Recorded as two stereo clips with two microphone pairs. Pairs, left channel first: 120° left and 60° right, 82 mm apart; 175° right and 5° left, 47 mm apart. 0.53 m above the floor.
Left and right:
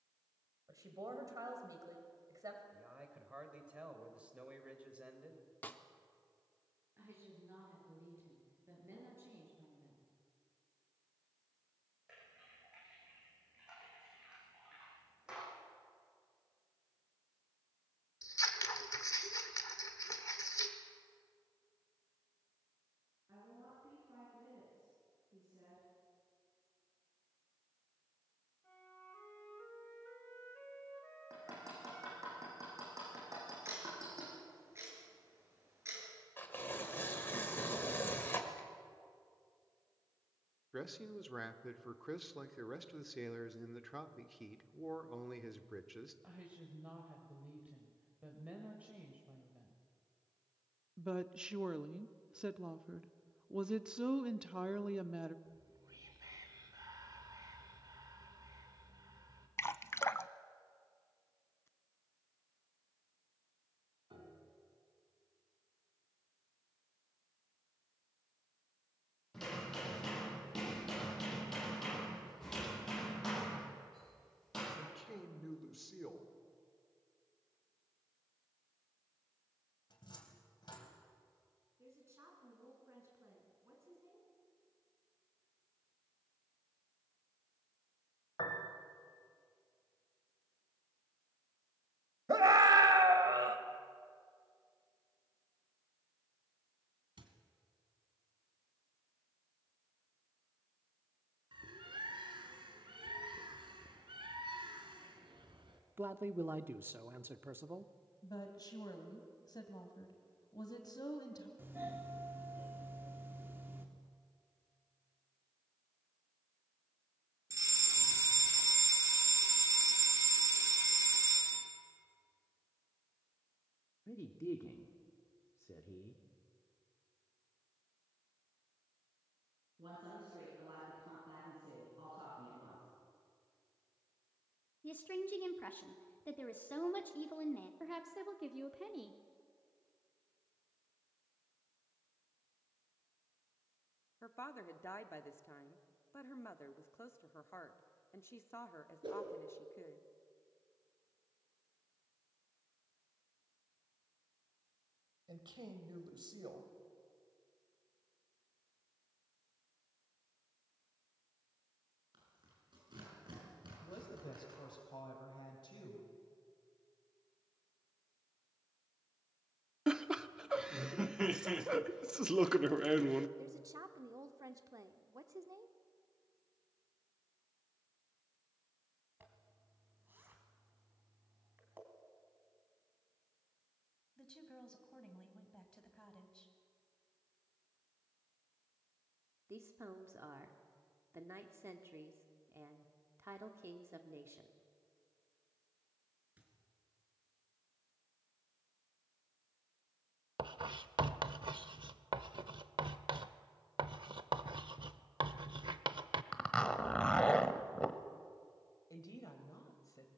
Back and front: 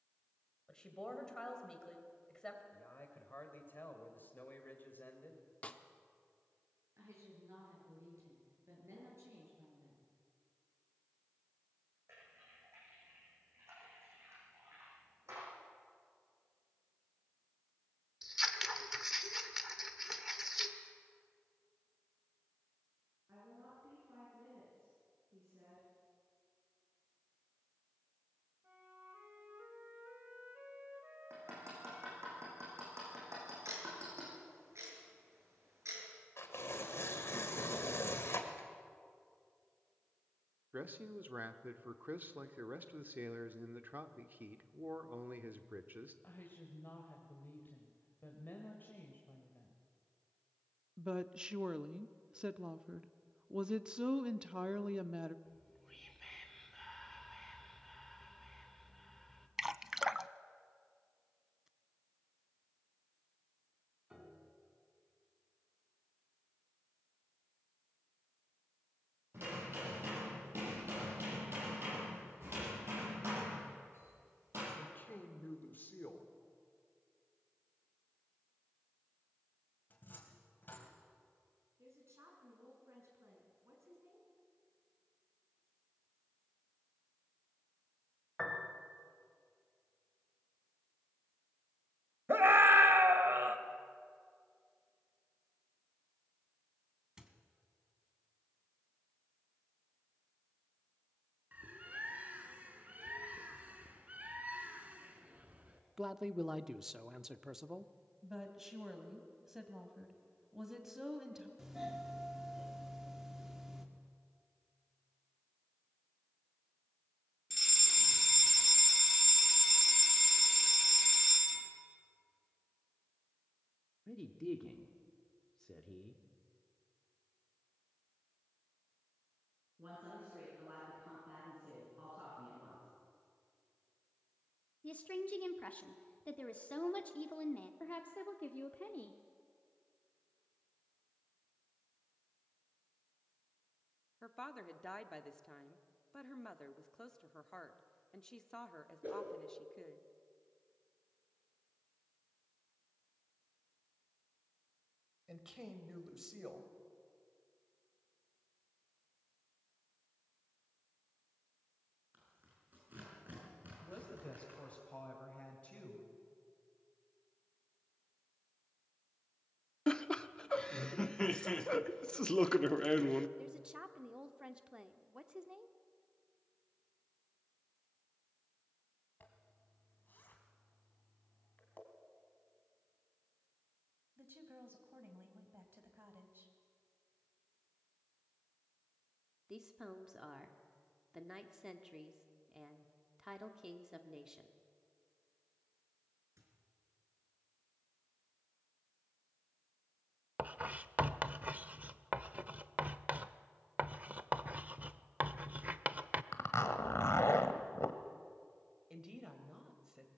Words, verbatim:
But she bore her trials meekly, except the eye could hardly tell where the snowy ridges ended. I should not have believed him, but men have changed from then. I will not be five minutes, he said. Dressing was rapid, for Chris, like the rest of the sailors in the tropic heat, wore only his breeches. I should not have believed him, but men have changed from then. But surely, said Lawford, was it so entirely a matter? And Kane knew Lucille. There's a chap in Wolf Branch play. What's his name? Gladly will I do so, answered Percival. But surely, said Lawford, was it so entirely... Pretty digging, said he. Once on the strait, the lad would come back and say, I'll talk to me at once. The estranging impression that there is so much evil in man, perhaps they will give you a penny. Her father had died by this time, but her mother was close to her heart, and she saw her as often as she could. And Kane knew Lucille. It was the best horse Paul ever had, too. Just looking around one. There's a chap in the old French play. What's his name? The two girls accordingly went back to the cottage. These poems are The Night Sentries and Tidal Kings of Nation. Indeed I'm not, said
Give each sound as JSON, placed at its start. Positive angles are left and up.
{"t": 0.7, "sound": "a woman speaking", "azimuth_deg": -100, "distance_m": 3.0}
{"t": 2.7, "sound": "a man speaking", "azimuth_deg": -135, "distance_m": 2.5}
{"t": 5.6, "sound": "a snare drum", "azimuth_deg": 165, "distance_m": 1.1}
{"t": 7.0, "sound": "a woman speaking", "azimuth_deg": 0, "distance_m": 9.0}
{"t": 12.1, "sound": "typing on a keyboard", "azimuth_deg": 20, "distance_m": 9.5}
{"t": 18.2, "sound": "scissors", "azimuth_deg": 85, "distance_m": 1.7}
{"t": 23.3, "sound": "a woman speaking", "azimuth_deg": -10, "distance_m": 8.0}
{"t": 28.6, "sound": "a flute", "azimuth_deg": 55, "distance_m": 3.0}
{"t": 31.3, "sound": "hammering", "azimuth_deg": -10, "distance_m": 8.5}
{"t": 33.6, "sound": "ticking", "azimuth_deg": -5, "distance_m": 6.0}
{"t": 36.4, "sound": "tearing paper", "azimuth_deg": 180, "distance_m": 2.0}
{"t": 40.7, "sound": "a man speaking", "azimuth_deg": 30, "distance_m": 1.1}
{"t": 46.2, "sound": "a woman speaking", "azimuth_deg": -135, "distance_m": 2.0}
{"t": 51.0, "sound": "a woman speaking", "azimuth_deg": 5, "distance_m": 0.6}
{"t": 55.5, "sound": "whispering", "azimuth_deg": -90, "distance_m": 2.0}
{"t": 59.6, "sound": "dripping", "azimuth_deg": 80, "distance_m": 0.5}
{"t": 64.1, "sound": "a piano", "azimuth_deg": -65, "distance_m": 4.0}
{"t": 69.3, "sound": "hammering", "azimuth_deg": 35, "distance_m": 8.0}
{"t": 74.8, "sound": "a woman speaking", "azimuth_deg": -150, "distance_m": 1.8}
{"t": 79.9, "sound": "a cupboard door", "azimuth_deg": 140, "distance_m": 3.5}
{"t": 81.8, "sound": "a woman speaking", "azimuth_deg": -5, "distance_m": 6.0}
{"t": 88.4, "sound": "a piano", "azimuth_deg": 105, "distance_m": 2.5}
{"t": 92.3, "sound": "a scream", "azimuth_deg": -25, "distance_m": 1.9}
{"t": 97.2, "sound": "a squeak", "azimuth_deg": -70, "distance_m": 2.0}
{"t": 101.5, "sound": "a bird", "azimuth_deg": -50, "distance_m": 2.0}
{"t": 106.0, "sound": "a man speaking", "azimuth_deg": -60, "distance_m": 0.7}
{"t": 108.2, "sound": "a woman speaking", "azimuth_deg": 85, "distance_m": 3.0}
{"t": 111.6, "sound": "a doorbell", "azimuth_deg": -60, "distance_m": 1.8}
{"t": 117.5, "sound": "a fire alarm", "azimuth_deg": -80, "distance_m": 2.0}
{"t": 124.1, "sound": "a man speaking", "azimuth_deg": 115, "distance_m": 1.2}
{"t": 129.8, "sound": "a woman speaking", "azimuth_deg": -45, "distance_m": 7.0}
{"t": 134.8, "sound": "a woman speaking", "azimuth_deg": 165, "distance_m": 1.2}
{"t": 137.8, "sound": "a woman speaking", "azimuth_deg": -145, "distance_m": 0.8}
{"t": 144.2, "sound": "a woman speaking", "azimuth_deg": 120, "distance_m": 1.0}
{"t": 149.0, "sound": "a whoosh", "azimuth_deg": -45, "distance_m": 6.5}
{"t": 155.3, "sound": "a woman speaking", "azimuth_deg": -75, "distance_m": 2.5}
{"t": 162.1, "sound": "tearing paper", "azimuth_deg": -40, "distance_m": 7.5}
{"t": 163.7, "sound": "a man speaking", "azimuth_deg": 125, "distance_m": 3.0}
{"t": 169.9, "sound": "laughter", "azimuth_deg": -130, "distance_m": 0.8}
{"t": 173.4, "sound": "a woman speaking", "azimuth_deg": -55, "distance_m": 1.0}
{"t": 179.2, "sound": "a zipper", "azimuth_deg": -125, "distance_m": 2.5}
{"t": 184.2, "sound": "a woman speaking", "azimuth_deg": 40, "distance_m": 2.5}
{"t": 189.5, "sound": "a woman speaking", "azimuth_deg": -60, "distance_m": 1.2}
{"t": 196.4, "sound": "a squeak", "azimuth_deg": 10, "distance_m": 4.0}
{"t": 200.4, "sound": "writing", "azimuth_deg": -50, "distance_m": 0.5}
{"t": 206.3, "sound": "a zipper", "azimuth_deg": -165, "distance_m": 1.1}
{"t": 208.9, "sound": "a woman speaking", "azimuth_deg": 80, "distance_m": 2.5}